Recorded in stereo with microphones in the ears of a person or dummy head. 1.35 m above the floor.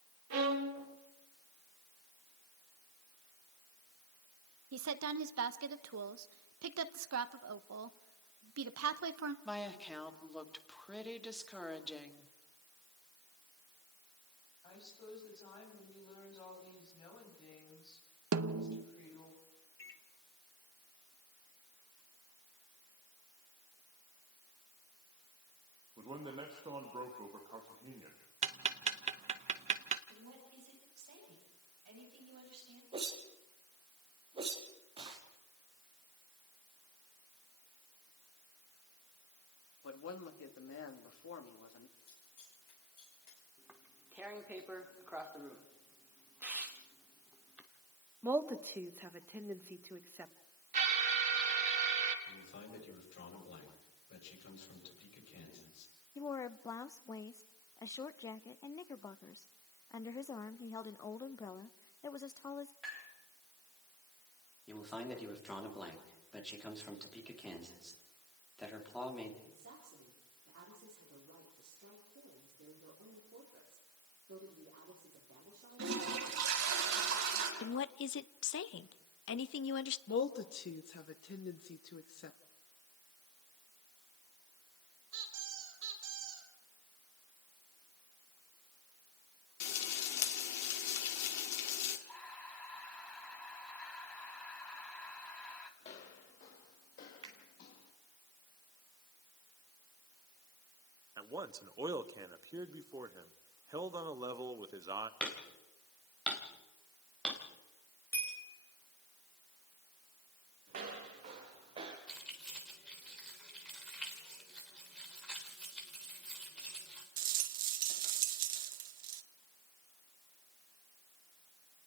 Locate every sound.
0.3 s a violin: 70° right (ahead or behind), 4 m
4.7 s a woman speaking: 80° right, 0.9 m
9.4 s a woman speaking: centre (ahead or behind), 1.9 m
14.6 s a woman speaking: 30° left (ahead or behind), 8 m
18.3 s a snare drum: 80° right, 1.3 m
19.8 s a microwave: 15° left (ahead or behind), 1.2 m
26.0 s a man speaking: 25° right (ahead or behind), 2 m
28.4 s ticking: 35° right (ahead or behind), 0.7 m
30.1 s a woman speaking: 50° right (ahead or behind), 8 m
32.9 s a whoosh: 25° right (ahead or behind), 1.9 m
39.8 s a man speaking: 75° left (ahead or behind), 2.0 m
42.0 s scissors: 50° left (ahead or behind), 5.5 m
43.6 s tearing paper: 5° right (ahead or behind), 1.6 m
48.2 s a woman speaking: 15° right (ahead or behind), 1.0 m
50.7 s an alarm: 40° right (ahead or behind), 1.6 m
52.2 s a man speaking: 65° left (ahead or behind), 7 m
56.1 s a woman speaking: 25° left (ahead or behind), 0.6 m
62.8 s tapping: centre (ahead or behind), 9 m
64.7 s a man speaking: 5° left (ahead or behind), 3 m
69.4 s a woman speaking: 60° right (ahead or behind), 4 m
75.8 s a toilet flushing: 85° right, 4.5 m
77.6 s a woman speaking: 55° left (ahead or behind), 0.7 m
80.1 s a woman speaking: 50° left (ahead or behind), 0.9 m
85.1 s a squeak: 70° right (ahead or behind), 3 m
89.6 s frying: 65° left (ahead or behind), 2.5 m
92.1 s breathing: 10° left (ahead or behind), 1.7 m
95.8 s footsteps: 40° left (ahead or behind), 3 m; by 97.9 s 55° left (ahead or behind), 4.5 m
97.2 s a finger snap: 30° right (ahead or behind), 2.5 m
101.2 s a man speaking: 20° right (ahead or behind), 0.6 m
105.2 s hammering: 10° left (ahead or behind), 2.5 m
108.1 s a bell: 20° left (ahead or behind), 4.5 m
110.7 s footsteps: 45° right (ahead or behind), 3.5 m; by 112.0 s 25° right (ahead or behind), 3.5 m
112.1 s keys jangling: 10° left (ahead or behind), 3 m
117.2 s a rattle: 50° right (ahead or behind), 1.7 m